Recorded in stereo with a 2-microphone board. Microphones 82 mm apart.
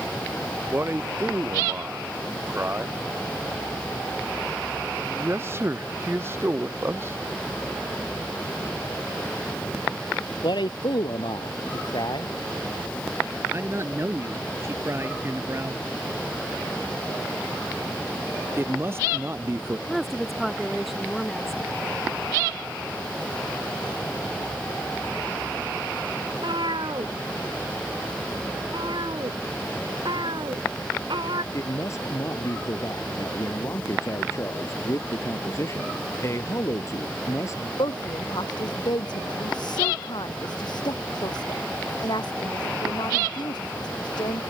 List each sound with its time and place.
0.7 s a man speaking: 30° right (ahead or behind)
5.0 s a man speaking: 30° right (ahead or behind)
10.4 s a man speaking: 70° left (ahead or behind)
13.5 s a man speaking: 35° right (ahead or behind)
18.6 s a man speaking: 30° right (ahead or behind)
19.9 s a woman speaking: centre (ahead or behind)
26.3 s a cat meowing: 75° right (ahead or behind)
31.5 s a man speaking: 40° left (ahead or behind)
37.8 s a woman speaking: 65° left (ahead or behind)